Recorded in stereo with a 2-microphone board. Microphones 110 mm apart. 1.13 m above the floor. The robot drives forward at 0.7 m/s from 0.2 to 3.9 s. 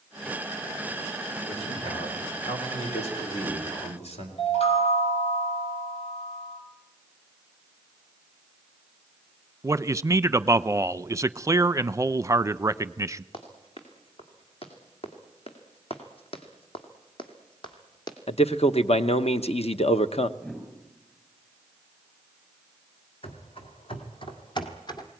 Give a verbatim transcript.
How can you disbelieve on the sun? What is needed above all is a clear and wholehearted recognition. A difficulty by no means easy to overcome.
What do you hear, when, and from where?
1.5 s a man speaking: 65° left (ahead or behind), 4 m; by 4.3 s 85° left, 4 m
4.4 s a chime: 75° left (ahead or behind), 3 m
9.6 s a man speaking: 30° right (ahead or behind), 0.6 m
13.3 s running footsteps: 60° left (ahead or behind), 3.5 m; by 18.2 s 40° left (ahead or behind), 2.5 m
18.3 s a man speaking: 70° left (ahead or behind), 0.9 m
20.4 s a whoosh: 10° left (ahead or behind), 5.5 m
23.2 s running footsteps: 60° left (ahead or behind), 2.5 m; by 25.1 s 40° left (ahead or behind), 1.6 m